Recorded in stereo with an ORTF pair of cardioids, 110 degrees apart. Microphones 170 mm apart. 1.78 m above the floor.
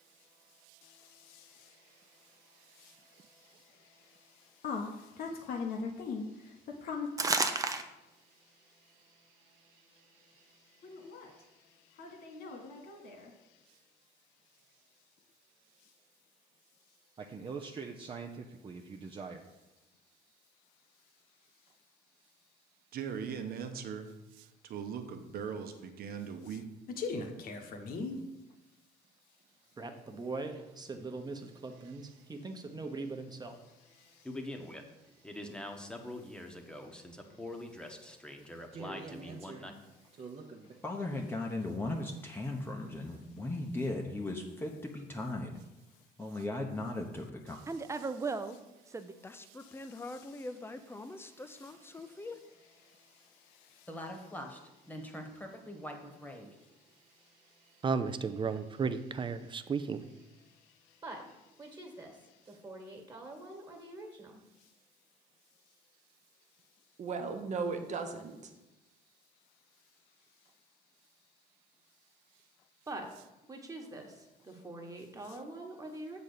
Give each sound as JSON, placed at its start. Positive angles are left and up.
{"t": 4.6, "sound": "a woman speaking", "azimuth_deg": 60, "distance_m": 1.0}
{"t": 7.2, "sound": "crumpling", "azimuth_deg": -20, "distance_m": 0.6}
{"t": 10.8, "sound": "a woman speaking", "azimuth_deg": 70, "distance_m": 2.0}
{"t": 17.2, "sound": "a man speaking", "azimuth_deg": -30, "distance_m": 0.6}
{"t": 22.9, "sound": "a man speaking", "azimuth_deg": -65, "distance_m": 1.0}
{"t": 26.9, "sound": "a man speaking", "azimuth_deg": 60, "distance_m": 1.4}
{"t": 29.8, "sound": "a man speaking", "azimuth_deg": -25, "distance_m": 1.1}
{"t": 34.2, "sound": "a man speaking", "azimuth_deg": 5, "distance_m": 1.1}
{"t": 38.7, "sound": "a man speaking", "azimuth_deg": -40, "distance_m": 0.9}
{"t": 40.8, "sound": "a man speaking", "azimuth_deg": 10, "distance_m": 0.8}
{"t": 47.7, "sound": "a woman speaking", "azimuth_deg": -15, "distance_m": 0.6}
{"t": 49.2, "sound": "a woman speaking", "azimuth_deg": 15, "distance_m": 0.6}
{"t": 53.9, "sound": "a woman speaking", "azimuth_deg": 10, "distance_m": 1.3}
{"t": 57.8, "sound": "a man speaking", "azimuth_deg": -30, "distance_m": 0.5}
{"t": 61.0, "sound": "a woman speaking", "azimuth_deg": -25, "distance_m": 1.7}
{"t": 67.0, "sound": "a woman speaking", "azimuth_deg": -45, "distance_m": 1.1}
{"t": 72.9, "sound": "a woman speaking", "azimuth_deg": -20, "distance_m": 1.4}